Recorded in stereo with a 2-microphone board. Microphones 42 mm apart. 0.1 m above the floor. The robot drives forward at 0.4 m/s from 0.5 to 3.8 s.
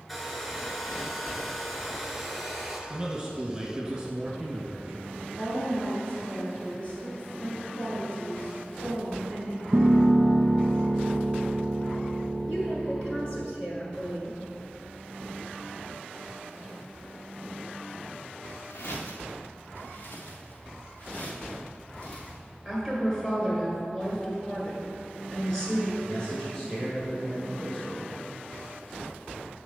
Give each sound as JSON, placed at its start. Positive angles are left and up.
{"t": 0.1, "sound": "a hair dryer", "side_deg": 0, "distance_m": 0.7}
{"t": 2.9, "sound": "a man speaking", "side_deg": -20, "distance_m": 1.1}
{"t": 5.4, "sound": "a woman speaking", "side_deg": 30, "distance_m": 2.0}
{"t": 9.7, "sound": "a piano", "side_deg": -40, "distance_m": 0.6}
{"t": 12.5, "sound": "a woman speaking", "side_deg": 25, "distance_m": 1.5}
{"t": 18.7, "sound": "footsteps", "side_deg": 85, "distance_m": 1.0}
{"t": 22.6, "sound": "a woman speaking", "side_deg": 20, "distance_m": 1.6}
{"t": 26.0, "sound": "a man speaking", "side_deg": 15, "distance_m": 1.6}